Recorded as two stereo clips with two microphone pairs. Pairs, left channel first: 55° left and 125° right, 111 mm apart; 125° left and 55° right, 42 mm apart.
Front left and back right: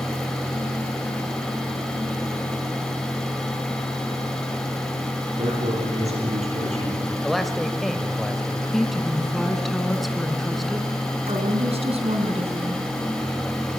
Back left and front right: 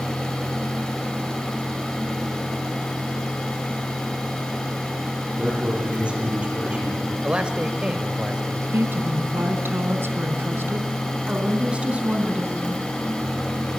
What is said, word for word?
The last day came. The last day. Eight of them, five talents were entrusted. The eldest is one to different.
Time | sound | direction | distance
5.4 | a man speaking | 115° right | 8.5 m
7.2 | a man speaking | 35° right | 1.7 m
8.7 | a woman speaking | 35° right | 3.5 m
11.3 | a woman speaking | 115° right | 3.5 m